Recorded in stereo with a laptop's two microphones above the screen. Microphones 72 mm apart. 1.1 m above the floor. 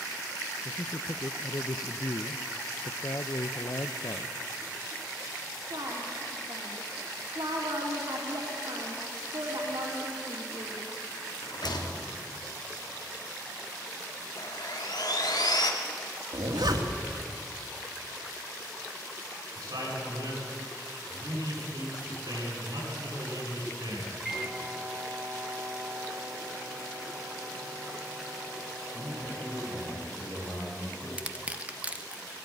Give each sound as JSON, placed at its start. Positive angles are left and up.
{"t": 0.7, "sound": "a man speaking", "side_deg": 60, "distance_m": 0.6}
{"t": 5.7, "sound": "a woman speaking", "side_deg": -70, "distance_m": 3.5}
{"t": 11.4, "sound": "a rattle", "side_deg": 75, "distance_m": 2.0}
{"t": 14.4, "sound": "sawing", "side_deg": 65, "distance_m": 2.0}
{"t": 16.3, "sound": "a zipper", "side_deg": -75, "distance_m": 1.9}
{"t": 19.6, "sound": "a man speaking", "side_deg": -55, "distance_m": 9.5}
{"t": 24.2, "sound": "a microwave", "side_deg": -5, "distance_m": 2.5}
{"t": 28.9, "sound": "a man speaking", "side_deg": 15, "distance_m": 9.5}
{"t": 31.2, "sound": "crushing", "side_deg": -20, "distance_m": 1.0}